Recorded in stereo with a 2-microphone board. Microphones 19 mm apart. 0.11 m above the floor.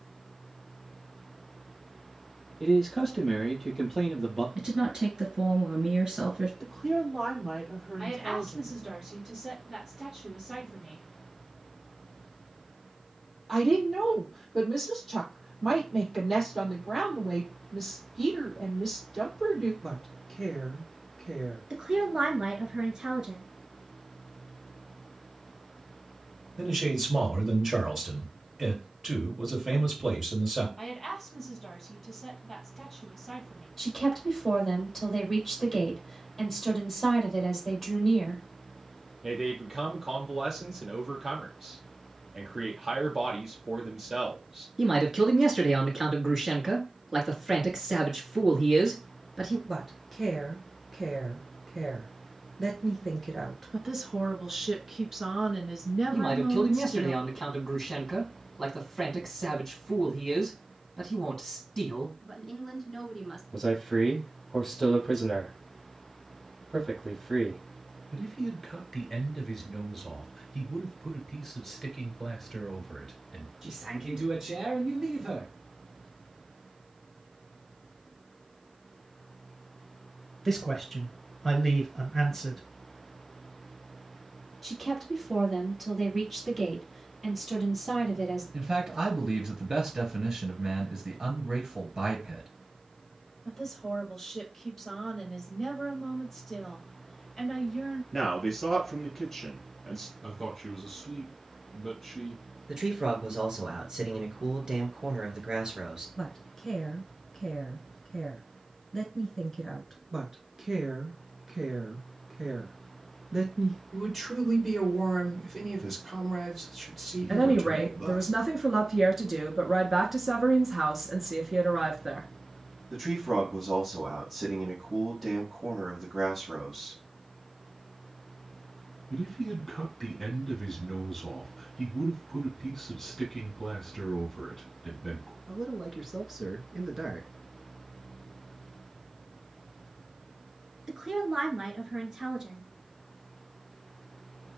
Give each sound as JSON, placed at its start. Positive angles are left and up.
{"t": 2.6, "sound": "a man speaking", "side_deg": 20, "distance_m": 3.5}
{"t": 4.5, "sound": "a woman speaking", "side_deg": -40, "distance_m": 2.0}
{"t": 6.6, "sound": "a woman speaking", "side_deg": -5, "distance_m": 3.0}
{"t": 8.0, "sound": "a woman speaking", "side_deg": -20, "distance_m": 2.0}
{"t": 13.5, "sound": "a woman speaking", "side_deg": 0, "distance_m": 3.0}
{"t": 19.8, "sound": "a woman speaking", "side_deg": 0, "distance_m": 1.4}
{"t": 21.7, "sound": "a woman speaking", "side_deg": -35, "distance_m": 1.4}
{"t": 26.6, "sound": "a man speaking", "side_deg": -15, "distance_m": 3.0}
{"t": 30.8, "sound": "a woman speaking", "side_deg": 15, "distance_m": 2.5}
{"t": 33.8, "sound": "a woman speaking", "side_deg": 5, "distance_m": 3.5}
{"t": 39.2, "sound": "a man speaking", "side_deg": -15, "distance_m": 2.5}
{"t": 44.8, "sound": "a man speaking", "side_deg": -20, "distance_m": 1.6}
{"t": 49.7, "sound": "a woman speaking", "side_deg": 10, "distance_m": 1.9}
{"t": 53.7, "sound": "a woman speaking", "side_deg": -20, "distance_m": 1.2}
{"t": 56.1, "sound": "a man speaking", "side_deg": 10, "distance_m": 3.5}
{"t": 62.2, "sound": "a woman speaking", "side_deg": 10, "distance_m": 1.1}
{"t": 63.5, "sound": "a man speaking", "side_deg": 10, "distance_m": 3.0}
{"t": 68.1, "sound": "a man speaking", "side_deg": 5, "distance_m": 1.7}
{"t": 73.6, "sound": "a man speaking", "side_deg": -25, "distance_m": 1.9}
{"t": 80.5, "sound": "a man speaking", "side_deg": 10, "distance_m": 1.9}
{"t": 84.6, "sound": "a woman speaking", "side_deg": -5, "distance_m": 2.5}
{"t": 88.5, "sound": "a man speaking", "side_deg": -30, "distance_m": 2.0}
{"t": 93.5, "sound": "a woman speaking", "side_deg": 10, "distance_m": 2.5}
{"t": 98.1, "sound": "a man speaking", "side_deg": 15, "distance_m": 2.5}
{"t": 100.2, "sound": "a man speaking", "side_deg": 15, "distance_m": 3.5}
{"t": 102.7, "sound": "a man speaking", "side_deg": -40, "distance_m": 1.7}
{"t": 106.2, "sound": "a woman speaking", "side_deg": 25, "distance_m": 1.7}
{"t": 110.1, "sound": "a woman speaking", "side_deg": -25, "distance_m": 1.2}
{"t": 113.9, "sound": "a man speaking", "side_deg": 0, "distance_m": 3.5}
{"t": 117.3, "sound": "a woman speaking", "side_deg": -5, "distance_m": 1.2}
{"t": 122.9, "sound": "a man speaking", "side_deg": 5, "distance_m": 3.5}
{"t": 129.1, "sound": "a man speaking", "side_deg": 15, "distance_m": 3.0}
{"t": 135.5, "sound": "a man speaking", "side_deg": -20, "distance_m": 1.2}
{"t": 140.9, "sound": "a woman speaking", "side_deg": -25, "distance_m": 1.6}